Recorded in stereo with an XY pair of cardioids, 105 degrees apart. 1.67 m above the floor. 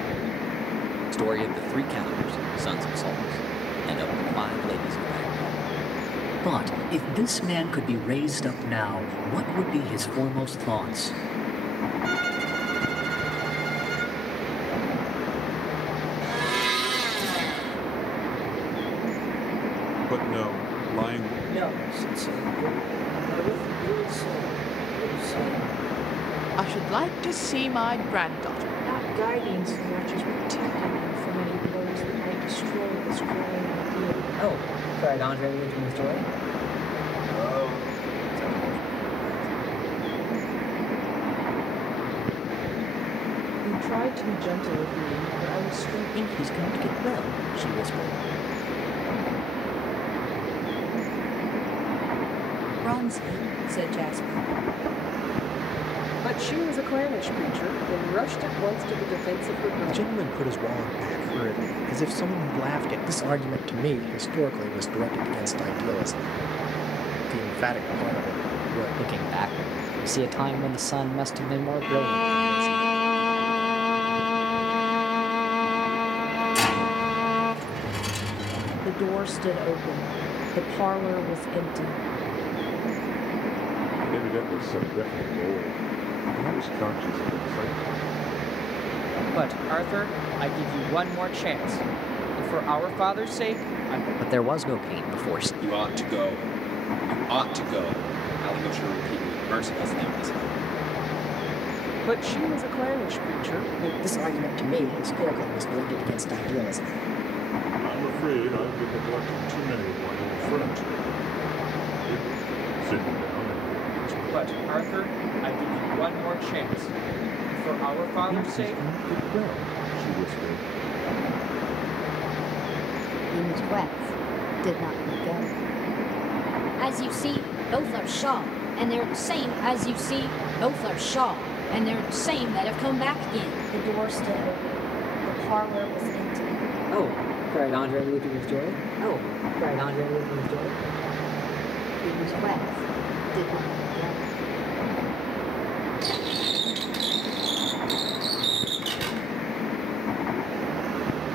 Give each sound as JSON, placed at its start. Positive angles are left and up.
{"t": 1.1, "sound": "a man speaking", "azimuth_deg": -10, "distance_m": 0.9}
{"t": 6.4, "sound": "a man speaking", "azimuth_deg": 20, "distance_m": 3.5}
{"t": 12.0, "sound": "a violin", "azimuth_deg": -60, "distance_m": 5.5}
{"t": 16.2, "sound": "a blender", "azimuth_deg": -55, "distance_m": 5.0}
{"t": 20.1, "sound": "a man speaking", "azimuth_deg": -5, "distance_m": 1.7}
{"t": 21.4, "sound": "a man speaking", "azimuth_deg": -65, "distance_m": 5.0}
{"t": 26.6, "sound": "a woman speaking", "azimuth_deg": 30, "distance_m": 0.9}
{"t": 28.8, "sound": "a woman speaking", "azimuth_deg": -55, "distance_m": 5.5}
{"t": 34.4, "sound": "a man speaking", "azimuth_deg": 60, "distance_m": 3.5}
{"t": 37.2, "sound": "a man speaking", "azimuth_deg": 10, "distance_m": 4.0}
{"t": 43.6, "sound": "a woman speaking", "azimuth_deg": -50, "distance_m": 1.2}
{"t": 46.1, "sound": "a man speaking", "azimuth_deg": 30, "distance_m": 1.0}
{"t": 52.8, "sound": "a woman speaking", "azimuth_deg": -45, "distance_m": 2.0}
{"t": 54.5, "sound": "knocking", "azimuth_deg": -60, "distance_m": 3.0}
{"t": 56.2, "sound": "a woman speaking", "azimuth_deg": 40, "distance_m": 3.0}
{"t": 59.9, "sound": "a man speaking", "azimuth_deg": 5, "distance_m": 1.1}
{"t": 63.1, "sound": "a man speaking", "azimuth_deg": -35, "distance_m": 1.2}
{"t": 69.0, "sound": "a man speaking", "azimuth_deg": -50, "distance_m": 1.0}
{"t": 71.8, "sound": "a violin", "azimuth_deg": 25, "distance_m": 1.5}
{"t": 76.5, "sound": "a rattle", "azimuth_deg": 15, "distance_m": 5.5}
{"t": 78.8, "sound": "a woman speaking", "azimuth_deg": 55, "distance_m": 0.8}
{"t": 84.0, "sound": "a man speaking", "azimuth_deg": 25, "distance_m": 1.2}
{"t": 89.3, "sound": "a woman speaking", "azimuth_deg": -35, "distance_m": 1.1}
{"t": 94.2, "sound": "a man speaking", "azimuth_deg": 30, "distance_m": 0.5}
{"t": 95.6, "sound": "a man speaking", "azimuth_deg": -40, "distance_m": 4.5}
{"t": 102.0, "sound": "a woman speaking", "azimuth_deg": 0, "distance_m": 1.2}
{"t": 104.0, "sound": "a man speaking", "azimuth_deg": 5, "distance_m": 3.5}
{"t": 107.8, "sound": "a man speaking", "azimuth_deg": -60, "distance_m": 4.5}
{"t": 114.3, "sound": "a woman speaking", "azimuth_deg": -65, "distance_m": 2.5}
{"t": 118.3, "sound": "a man speaking", "azimuth_deg": -70, "distance_m": 0.9}
{"t": 123.3, "sound": "a woman speaking", "azimuth_deg": 10, "distance_m": 1.3}
{"t": 126.8, "sound": "a woman speaking", "azimuth_deg": 5, "distance_m": 3.0}
{"t": 129.6, "sound": "a woman speaking", "azimuth_deg": 0, "distance_m": 3.0}
{"t": 133.7, "sound": "a woman speaking", "azimuth_deg": -60, "distance_m": 4.0}
{"t": 136.9, "sound": "a man speaking", "azimuth_deg": 25, "distance_m": 4.0}
{"t": 139.0, "sound": "a man speaking", "azimuth_deg": -50, "distance_m": 5.0}
{"t": 142.0, "sound": "a woman speaking", "azimuth_deg": -70, "distance_m": 6.5}
{"t": 146.0, "sound": "cutlery clinking", "azimuth_deg": -65, "distance_m": 3.0}